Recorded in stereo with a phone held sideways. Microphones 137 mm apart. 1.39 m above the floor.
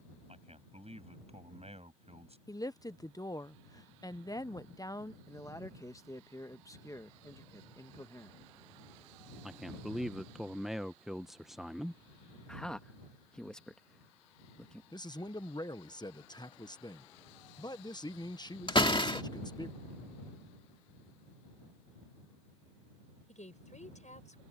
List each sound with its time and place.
0.3 s a man speaking: 55° right (ahead or behind)
2.5 s a woman speaking: 30° left (ahead or behind)
5.3 s a man speaking: 25° left (ahead or behind)
9.4 s a man speaking: 5° right (ahead or behind)
12.5 s a man speaking: 5° left (ahead or behind)
14.9 s a man speaking: 35° left (ahead or behind)
18.7 s a door slam: 40° left (ahead or behind)
23.3 s a woman speaking: 70° left (ahead or behind)